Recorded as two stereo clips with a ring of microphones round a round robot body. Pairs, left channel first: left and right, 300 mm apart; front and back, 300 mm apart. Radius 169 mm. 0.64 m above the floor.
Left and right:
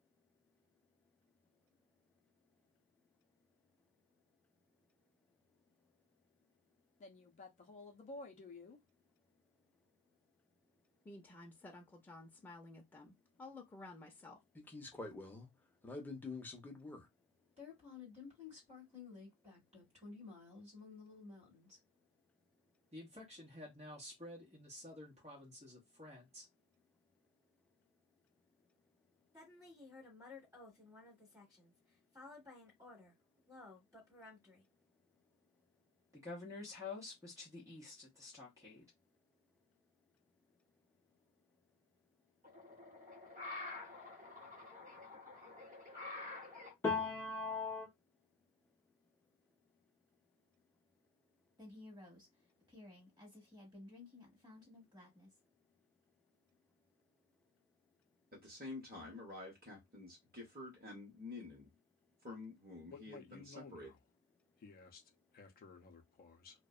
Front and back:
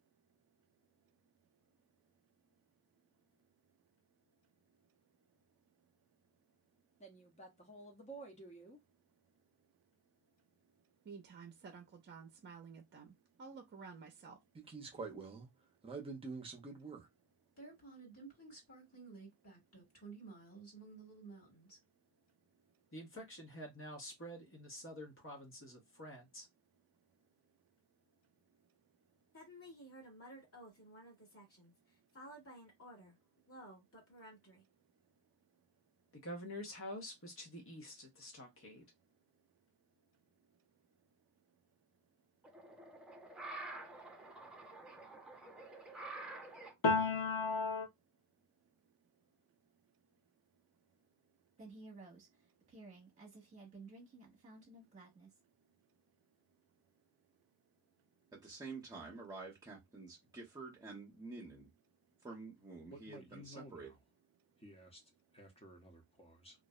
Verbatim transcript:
Then you bet the whole of the boy, do you? Meantime, said Uncle John, smiling at them, I'll look around myself. Vicky's quite well, and I've been doing some good work. Thereupon a dimpling, sparkling lake backed up twenty miles among the little mountains. The infection had now spread in the southern provinces of France. Suddenly he heard a muttered oath in one of the sections, followed by an order, low but peremptory. The governor's house was to the east of the stockade. Then he arose, appearing as if he had been drinking at the fountain of gladness. At the same time arrived Captains Gifford and Ninin, from whom what he had been separated. Now? He asked after another pause.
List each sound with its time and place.
7.0 s a woman speaking: 45° left, 0.6 m
11.1 s a woman speaking: 170° left, 0.6 m
14.6 s a man speaking: 160° left, 0.7 m
17.6 s a woman speaking: 25° right, 1.7 m
22.9 s a man speaking: 30° right, 0.9 m
29.3 s a woman speaking: 15° right, 1.8 m
36.1 s a woman speaking: 15° right, 0.8 m
42.4 s a bird: 95° right, 0.9 m
46.8 s a piano: 10° left, 0.5 m
51.6 s a woman speaking: 145° right, 1.2 m
58.3 s a man speaking: 110° right, 0.9 m
62.9 s a man speaking: 55° left, 0.6 m